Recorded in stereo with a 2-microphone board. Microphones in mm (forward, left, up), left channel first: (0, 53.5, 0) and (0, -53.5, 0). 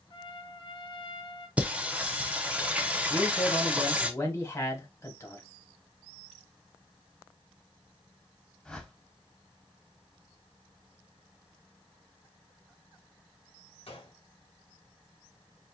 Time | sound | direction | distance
0.1 | a trumpet | 50° left (ahead or behind) | 1.0 m
1.6 | singing | 10° right (ahead or behind) | 0.7 m
3.1 | a man speaking | 25° left (ahead or behind) | 1.5 m
8.7 | a whoosh | 5° left (ahead or behind) | 0.8 m
13.9 | a gunshot | 65° left (ahead or behind) | 1.0 m